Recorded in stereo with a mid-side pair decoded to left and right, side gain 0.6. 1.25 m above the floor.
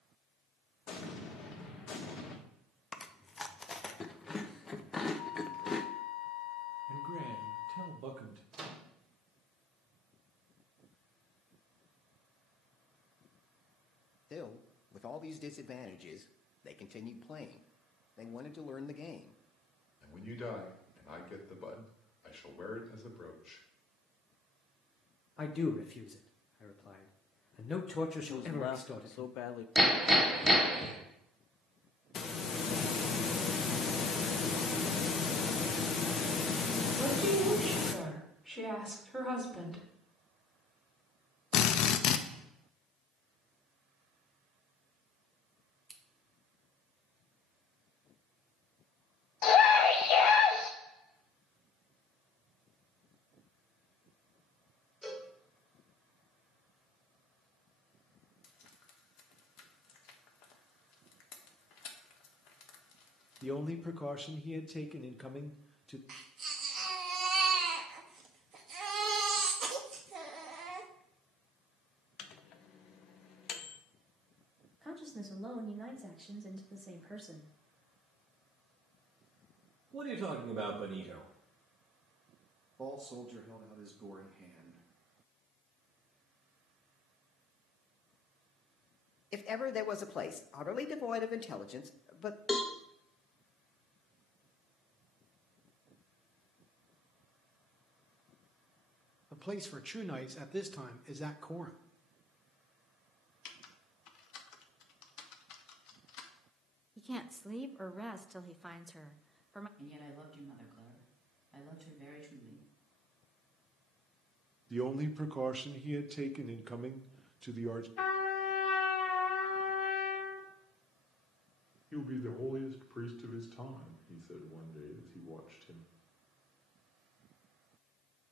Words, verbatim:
And Greg, tell Bucket. Still, with all these disadvantages, they continued playing. They wanted to learn the game. And when you die, and I get the bud, I shall wear it as a brooch. I do refuse it, I replied. And no torture shall ever be started. So badly. What do you wish, sir? She asked her husband. The only precaution he had taken in coming to... Consciousness alone unites actions into the same person. What are you talking about, Benito? False soldier held out his gory hand. If ever there was a place utterly devoid of intelligence, but... The place for true knights at this time is at Corinth. He can't sleep or rest till he finds her. For my and yet I loved you, Mother Clara. I loved her very truly. The only precaution he had taken in coming to the arch... He'll be the holiest priest of his time, he said one day as he watched him.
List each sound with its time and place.
0.9 s an explosion: 55° left, 1.4 m
2.9 s chewing: 25° left, 0.7 m
5.2 s a flute: 55° left, 1.1 m
6.9 s a man speaking: 65° right, 0.9 m
8.5 s a microwave: 35° right, 1.5 m
14.3 s a man speaking: 40° left, 0.6 m
20.0 s a man speaking: 40° left, 1.6 m
25.4 s a man speaking: 35° left, 0.6 m
28.3 s a man speaking: 65° left, 0.6 m
29.8 s hammering: 5° right, 2.5 m
32.1 s a hiss: 45° left, 0.8 m
36.9 s a woman speaking: 5° right, 2 m
41.5 s a drill: 60° left, 0.5 m
45.9 s scissors: 20° right, 0.9 m
49.4 s a scream: 60° left, 0.5 m
55.0 s a cowbell: 5° left, 1.8 m
58.4 s frying: 60° left, 1.1 m
63.4 s a man speaking: 10° left, 0.7 m
66.1 s a baby crying: 40° right, 1.4 m
72.2 s a microwave: 60° left, 0.6 m
74.8 s a woman speaking: 15° right, 1.1 m
79.9 s a man speaking: 45° right, 1.3 m
82.8 s a man speaking: 15° right, 1.5 m
89.3 s a man speaking: 45° left, 0.6 m
92.5 s a cowbell: 20° left, 1.2 m
99.3 s a man speaking: 5° right, 0.7 m
103.5 s typing on a keyboard: 60° left, 0.7 m
107.0 s a woman speaking: 5° right, 0.6 m
109.8 s a woman speaking: 10° right, 2.5 m
114.7 s a man speaking: 15° right, 0.8 m
118.0 s a trumpet: 60° left, 1.3 m
121.9 s a man speaking: 25° left, 1.5 m